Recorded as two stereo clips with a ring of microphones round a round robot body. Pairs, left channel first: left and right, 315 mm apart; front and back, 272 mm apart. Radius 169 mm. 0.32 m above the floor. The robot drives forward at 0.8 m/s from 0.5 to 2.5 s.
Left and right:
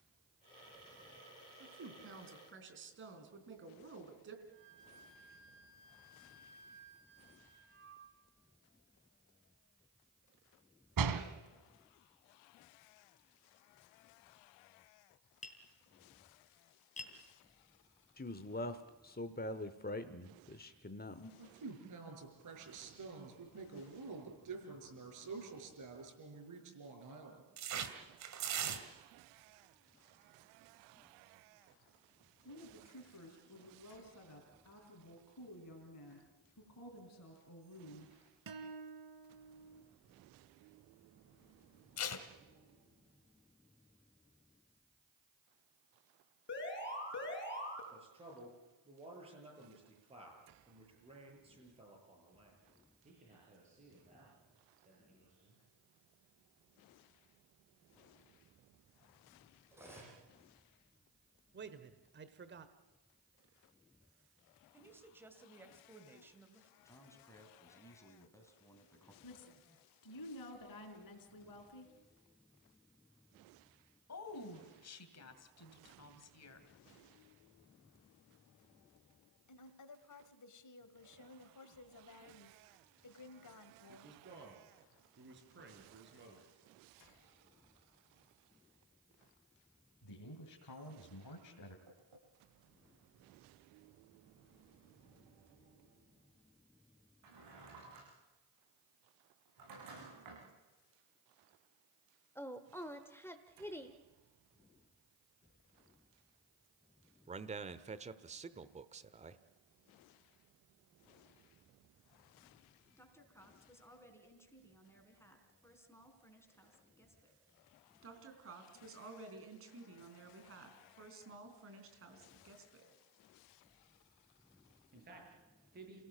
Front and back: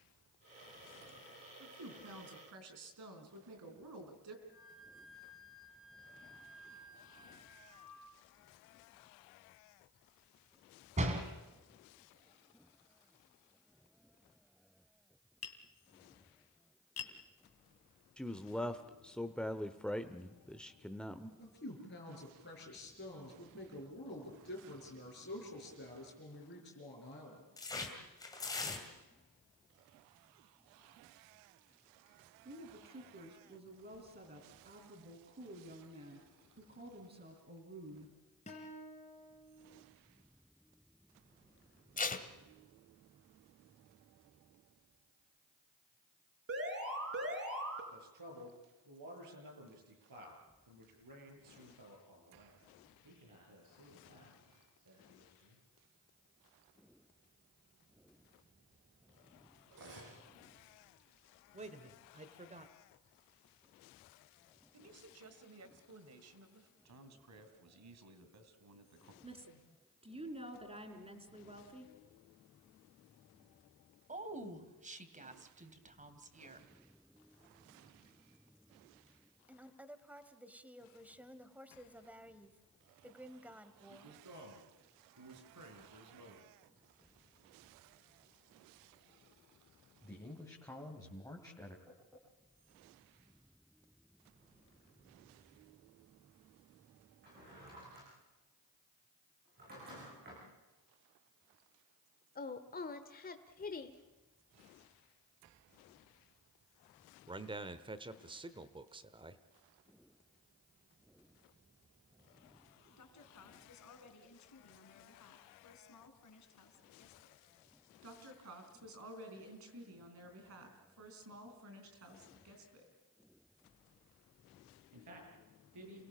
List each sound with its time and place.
1.6 s a woman speaking: 135° right, 3.5 m; by 4.4 s 145° right, 4 m
4.5 s a flute: 85° right, 7.5 m
11.0 s a door slam: 110° right, 2 m
15.4 s tapping: 25° left, 2.5 m
18.2 s a man speaking: 85° left, 0.9 m
21.4 s a woman speaking: 60° right, 6 m
27.6 s tearing paper: 75° right, 2.5 m
32.5 s a woman speaking: 130° left, 3.5 m
38.5 s a guitar: 70° right, 3 m
42.0 s tape being pulled: 55° left, 1.5 m
46.5 s an alarm: 145° left, 5.5 m
47.9 s a man speaking: 165° right, 7.5 m
53.0 s a man speaking: 160° right, 7.5 m
59.7 s cutlery clinking: 175° right, 8.5 m
61.5 s a man speaking: 125° right, 1.3 m
64.7 s a woman speaking: 170° right, 2 m
66.8 s a man speaking: 170° left, 3 m
69.2 s a woman speaking: 110° left, 4 m
74.1 s a woman speaking: 120° left, 2.5 m
79.5 s a woman speaking: 95° left, 1.9 m
83.9 s a man speaking: 145° right, 5 m
90.0 s a man speaking: 80° left, 2.5 m
91.9 s tapping: 90° right, 10 m
97.2 s a drawer: 115° right, 10 m
102.3 s a woman speaking: 15° left, 1.0 m
107.3 s a man speaking: 130° right, 1.0 m
113.0 s a woman speaking: 10° left, 4 m
118.0 s a woman speaking: 140° right, 4 m
124.9 s a man speaking: 150° right, 8.5 m